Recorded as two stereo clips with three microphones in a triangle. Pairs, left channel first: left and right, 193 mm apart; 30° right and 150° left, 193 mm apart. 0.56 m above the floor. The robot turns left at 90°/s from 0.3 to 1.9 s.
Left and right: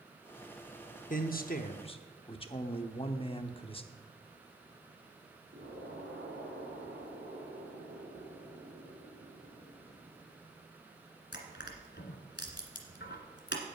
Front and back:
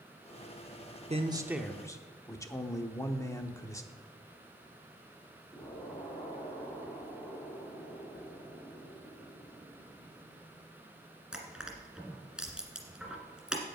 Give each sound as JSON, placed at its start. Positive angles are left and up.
{"t": 1.1, "sound": "a man speaking", "azimuth_deg": 110, "distance_m": 0.8}
{"t": 5.5, "sound": "an explosion", "azimuth_deg": -105, "distance_m": 4.5}
{"t": 11.3, "sound": "crushing", "azimuth_deg": 65, "distance_m": 1.6}